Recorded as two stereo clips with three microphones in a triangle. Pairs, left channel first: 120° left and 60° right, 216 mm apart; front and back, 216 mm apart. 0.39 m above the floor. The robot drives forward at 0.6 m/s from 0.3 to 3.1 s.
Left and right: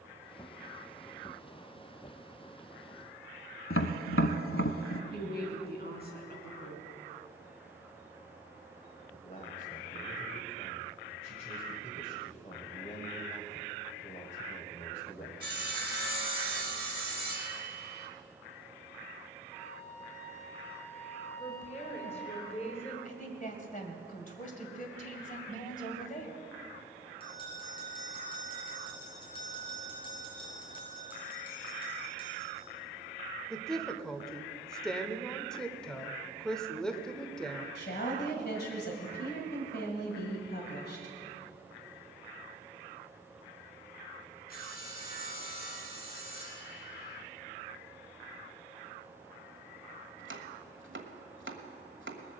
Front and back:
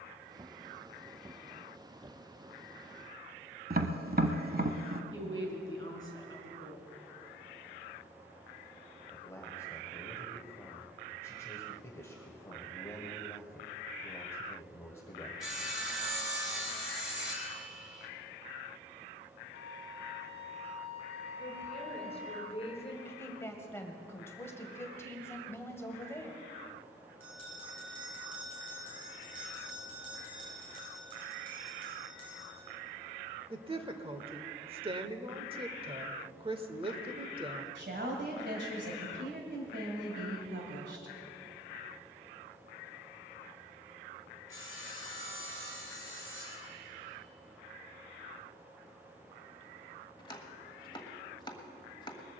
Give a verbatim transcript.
Away with the onset of war. Glass had prolifically traveled. She chose the quickest to the front, and ran away laughing, her arms flung towards the wreck. Her parents were gazing. I think that's them twisted fifteen cent mans over there. The difficulty, standing on tiptoe, Chris lifted it down. Shall the adventures of the Peter Pan family be published?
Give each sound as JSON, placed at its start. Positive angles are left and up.
{"t": 3.7, "sound": "tapping", "azimuth_deg": 130, "distance_m": 1.0}
{"t": 5.1, "sound": "a woman speaking", "azimuth_deg": 160, "distance_m": 4.0}
{"t": 9.1, "sound": "a man speaking", "azimuth_deg": 75, "distance_m": 1.6}
{"t": 15.4, "sound": "sawing", "azimuth_deg": -95, "distance_m": 2.5}
{"t": 19.5, "sound": "a flute", "azimuth_deg": -155, "distance_m": 4.5}
{"t": 21.4, "sound": "a woman speaking", "azimuth_deg": 60, "distance_m": 3.5}
{"t": 23.1, "sound": "a woman speaking", "azimuth_deg": 75, "distance_m": 2.0}
{"t": 27.2, "sound": "a bell", "azimuth_deg": -175, "distance_m": 5.5}
{"t": 33.5, "sound": "a woman speaking", "azimuth_deg": -155, "distance_m": 1.0}
{"t": 37.8, "sound": "a woman speaking", "azimuth_deg": 150, "distance_m": 1.9}
{"t": 44.5, "sound": "sawing", "azimuth_deg": 165, "distance_m": 4.5}
{"t": 50.2, "sound": "chopping", "azimuth_deg": -65, "distance_m": 1.3}